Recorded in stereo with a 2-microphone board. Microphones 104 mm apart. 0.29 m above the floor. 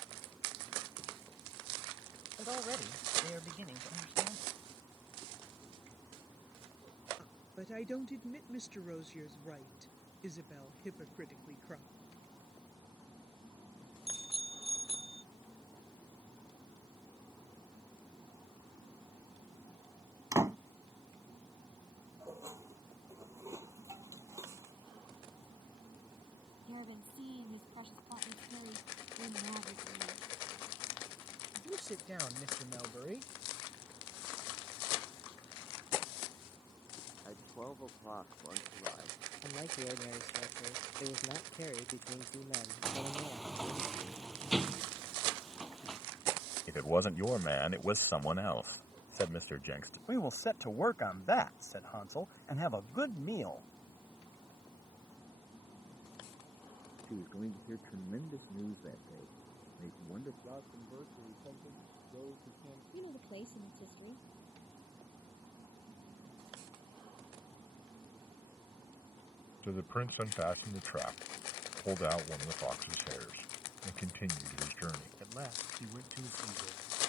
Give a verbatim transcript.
And already they are beginning to understand. But I don't admit Mister Rozier's right, Isabelle hypocritically cried. You have been seeing these precious bottles carried in lavishly. Do sit down, Mister Melbury. At twelve o'clock once arrived. Unlike the ordinary sculpture, it was not carried between two men, but a man. If it wasn't your man, it was someone else, said Mister Jinx. We will set to work on that, said Hansel, and have a good meal. She was going to hear tremendous news that day. Make wonder flowers convert to repentance, those who can. You know the place and its history. So the prince unfastened the trap, pulled out one of the fox's hairs, and continued his journey. At last he went to the sea.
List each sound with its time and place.
2.4 s a man speaking: 25° right (ahead or behind); by 4.5 s 10° right (ahead or behind)
7.2 s a woman speaking: 5° left (ahead or behind)
14.1 s a bicycle bell: 75° left (ahead or behind)
20.3 s a door slam: 30° right (ahead or behind)
22.2 s dishes clattering: 30° right (ahead or behind)
26.7 s a woman speaking: 60° right (ahead or behind)
31.6 s a man speaking: 5° right (ahead or behind)
37.2 s a man speaking: 15° left (ahead or behind)
39.4 s a man speaking: 30° left (ahead or behind)
42.8 s a sliding door: 5° left (ahead or behind)
46.7 s a man speaking: 25° left (ahead or behind)
50.1 s a man speaking: 30° left (ahead or behind)
57.1 s a man speaking: 20° left (ahead or behind)
60.4 s a man speaking: 25° right (ahead or behind)
62.9 s a woman speaking: 55° left (ahead or behind)
69.6 s a man speaking: 15° left (ahead or behind)
75.2 s a man speaking: 25° right (ahead or behind)